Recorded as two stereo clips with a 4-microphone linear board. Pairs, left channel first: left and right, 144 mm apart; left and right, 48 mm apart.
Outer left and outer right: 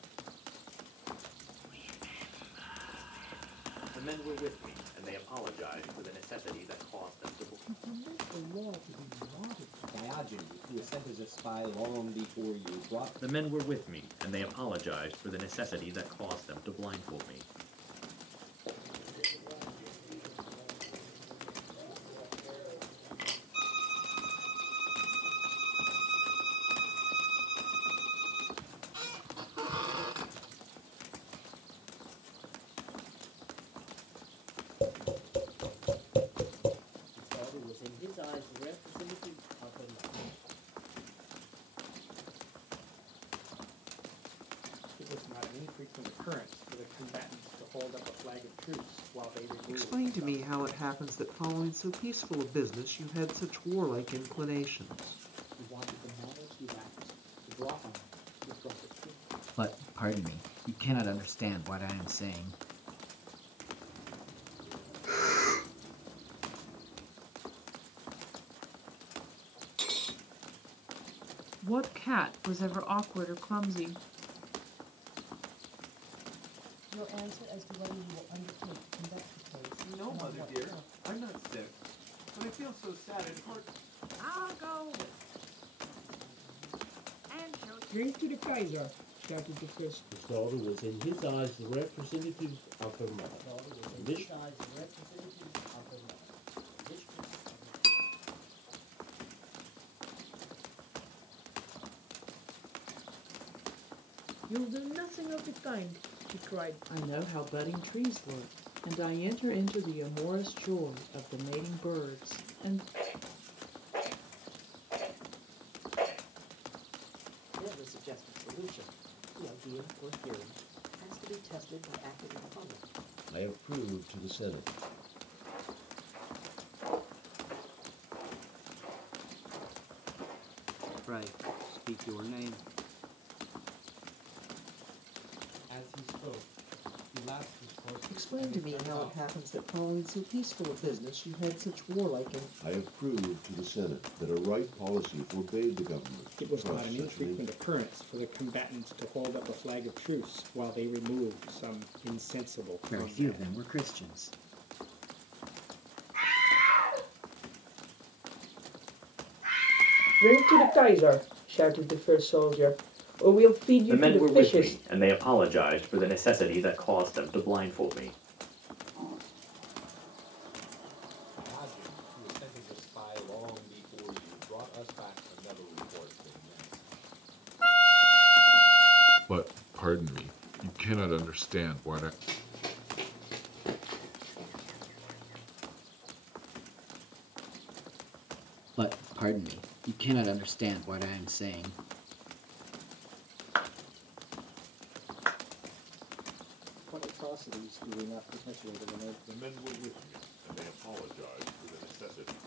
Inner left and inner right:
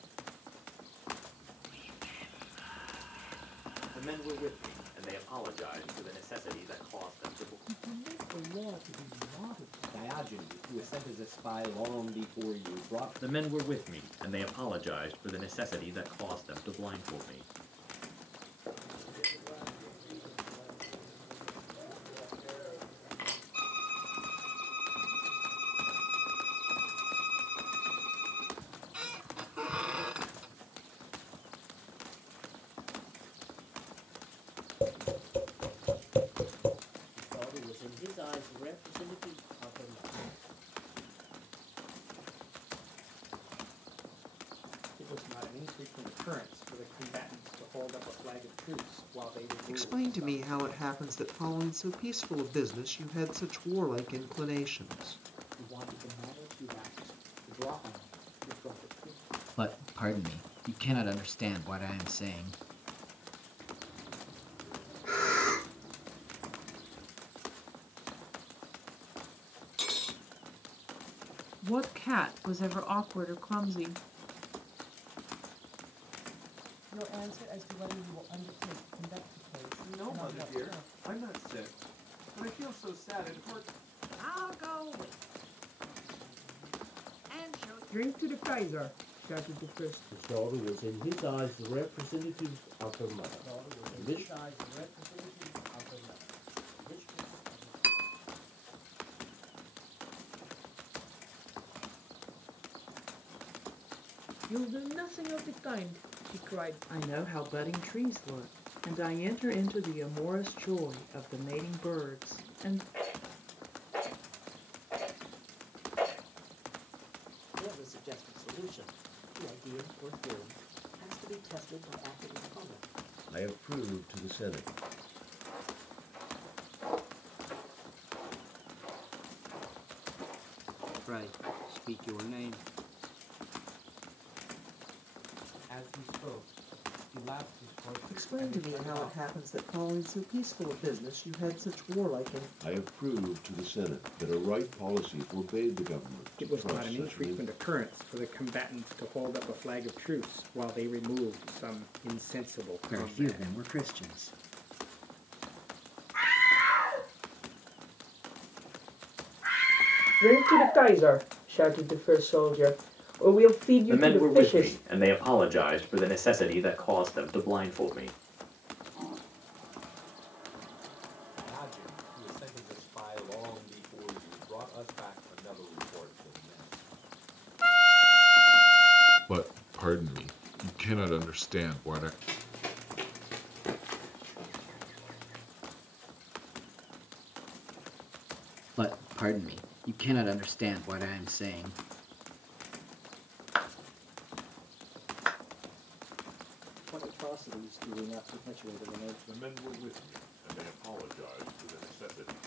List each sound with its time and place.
1.3 s whispering: 5° right (ahead or behind), 1.3 m
3.9 s a man speaking: 10° left (ahead or behind), 7.5 m
7.7 s a man speaking: 50° right (ahead or behind), 4 m
9.9 s a man speaking: 30° right (ahead or behind), 4 m
13.2 s a man speaking: centre (ahead or behind), 1.9 m
18.7 s a clink: 55° left (ahead or behind), 4.5 m
23.5 s a violin: 40° left (ahead or behind), 1.6 m
28.6 s a squeak: 30° right (ahead or behind), 1.8 m
34.8 s tapping: 35° left (ahead or behind), 4 m
37.2 s a man speaking: 15° left (ahead or behind), 4 m
40.1 s a gunshot: 35° left (ahead or behind), 5 m
45.0 s a man speaking: 5° right (ahead or behind), 5.5 m
49.7 s a woman speaking: 15° right (ahead or behind), 1.5 m
55.6 s a man speaking: 5° left (ahead or behind), 6.5 m
59.6 s a man speaking: 15° left (ahead or behind), 1.2 m
63.6 s breathing: 25° left (ahead or behind), 5.5 m
69.8 s cutlery clinking: 5° left (ahead or behind), 3 m
71.6 s a woman speaking: 5° left (ahead or behind), 1.2 m
76.9 s a woman speaking: 60° right (ahead or behind), 6 m
79.8 s a man speaking: 10° left (ahead or behind), 8 m
84.2 s a woman speaking: 15° right (ahead or behind), 1.5 m
87.9 s a woman speaking: 50° left (ahead or behind), 1.7 m
90.1 s a man speaking: 55° left (ahead or behind), 5 m
93.3 s a man speaking: 40° left (ahead or behind), 6.5 m
97.8 s a bell: 40° right (ahead or behind), 1.2 m
104.5 s a woman speaking: 15° right (ahead or behind), 1.8 m
106.9 s a woman speaking: 35° left (ahead or behind), 2.5 m
112.9 s a rattle: 25° left (ahead or behind), 9 m
117.6 s a man speaking: 5° right (ahead or behind), 6.5 m
123.3 s a man speaking: 40° left (ahead or behind), 2 m
124.8 s footsteps: 10° left (ahead or behind), 5 m; by 131.8 s 15° left (ahead or behind), 8.5 m
131.1 s a man speaking: 10° right (ahead or behind), 1.1 m
135.7 s a man speaking: 45° left (ahead or behind), 4.5 m
138.1 s a woman speaking: 45° right (ahead or behind), 5 m
142.6 s a man speaking: 20° right (ahead or behind), 3.5 m
146.4 s a man speaking: 50° right (ahead or behind), 2.0 m
152.9 s a man speaking: 25° left (ahead or behind), 1.5 m
156.1 s a scream: 55° left (ahead or behind), 9 m
160.2 s a woman speaking: 35° left (ahead or behind), 4.5 m
163.9 s a man speaking: 15° left (ahead or behind), 7.5 m
168.9 s a toilet flushing: 25° right (ahead or behind), 2.5 m
171.4 s a man speaking: 35° left (ahead or behind), 5 m
177.6 s a trumpet: 10° left (ahead or behind), 1.1 m
179.3 s a man speaking: 5° right (ahead or behind), 1.1 m
182.2 s running footsteps: 30° left (ahead or behind), 3 m
188.8 s a man speaking: 40° right (ahead or behind), 1.7 m
193.6 s a clap: 15° right (ahead or behind), 1.8 m
196.9 s a man speaking: 25° right (ahead or behind), 5 m
199.3 s a man speaking: 5° right (ahead or behind), 4.5 m